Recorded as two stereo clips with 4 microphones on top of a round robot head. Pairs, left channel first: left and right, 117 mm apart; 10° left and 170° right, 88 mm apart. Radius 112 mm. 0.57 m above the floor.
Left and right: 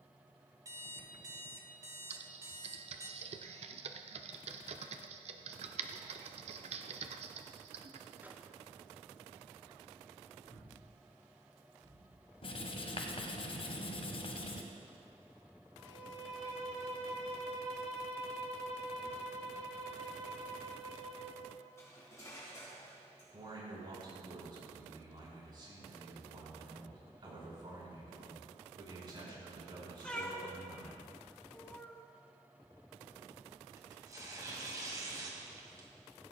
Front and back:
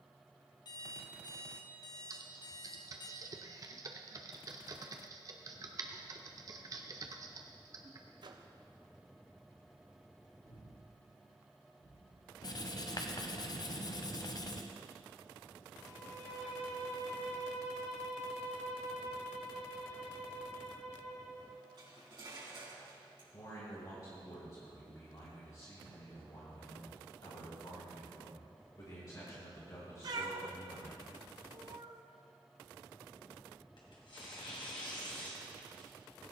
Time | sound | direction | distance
0.7 | an alarm clock | 25° right | 1.3 m
2.1 | typing on a keyboard | 120° right | 0.7 m
8.2 | a microwave | 165° right | 1.0 m
10.4 | breathing | 5° left | 4 m
12.4 | writing | 50° left | 1.2 m
15.8 | a violin | 35° right | 5 m
21.8 | cutlery clinking | 155° left | 3.5 m
23.3 | a man speaking | 45° right | 6 m
30.0 | a cat meowing | 170° left | 0.5 m
33.8 | tearing paper | 30° right | 2 m